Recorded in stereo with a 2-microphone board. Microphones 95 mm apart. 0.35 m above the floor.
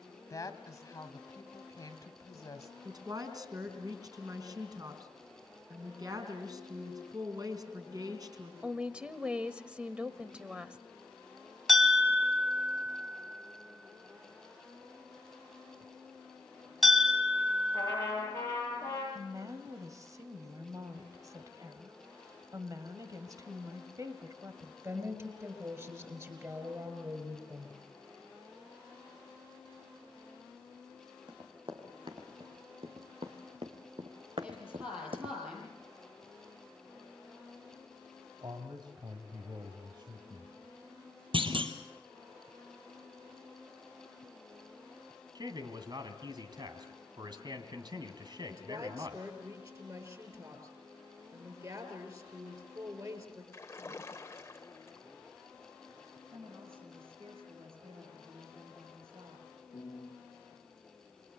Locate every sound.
0.3 s a woman speaking: 35° left (ahead or behind), 2 m
2.9 s a woman speaking: 40° right (ahead or behind), 4 m
8.6 s a woman speaking: 10° right (ahead or behind), 1.2 m
11.7 s a bell: centre (ahead or behind), 1.5 m
17.7 s a trumpet: 30° left (ahead or behind), 8.5 m
19.1 s a woman speaking: 35° right (ahead or behind), 1.9 m
24.8 s a woman speaking: 30° right (ahead or behind), 5 m
31.3 s running footsteps: 60° right (ahead or behind), 5 m; by 35.4 s 70° right (ahead or behind), 1.0 m
34.4 s a woman speaking: 10° right (ahead or behind), 10 m
38.4 s a man speaking: 55° right (ahead or behind), 2 m
41.3 s a clunk: 65° right (ahead or behind), 2 m
45.4 s a man speaking: 50° right (ahead or behind), 2.5 m
48.5 s a woman speaking: 40° right (ahead or behind), 7 m
53.5 s a splash: 30° left (ahead or behind), 1.7 m
56.3 s a woman speaking: 80° right, 7 m
59.7 s a piano: 55° left (ahead or behind), 1.8 m